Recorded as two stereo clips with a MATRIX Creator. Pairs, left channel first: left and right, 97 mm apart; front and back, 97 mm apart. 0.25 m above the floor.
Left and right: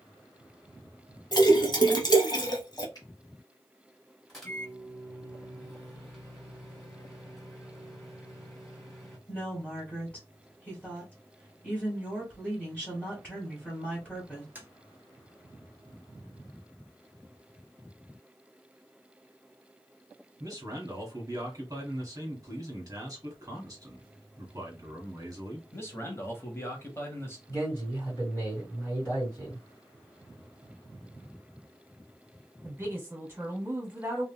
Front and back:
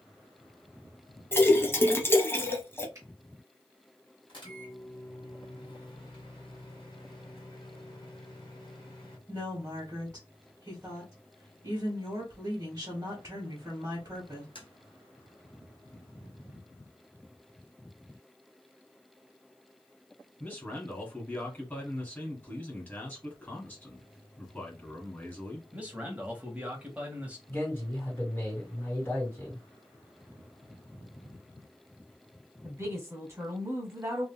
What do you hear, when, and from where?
1.3 s a splash: 60° left, 0.8 m
3.0 s a finger snap: 125° left, 1.6 m
4.3 s a microwave: 5° left, 1.9 m
9.3 s a woman speaking: 160° left, 1.6 m
14.6 s tapping: 20° right, 1.0 m
20.4 s a man speaking: 60° right, 1.7 m
25.7 s a man speaking: 120° left, 1.1 m
27.5 s a man speaking: 55° left, 1.7 m
32.6 s a woman speaking: 140° right, 1.1 m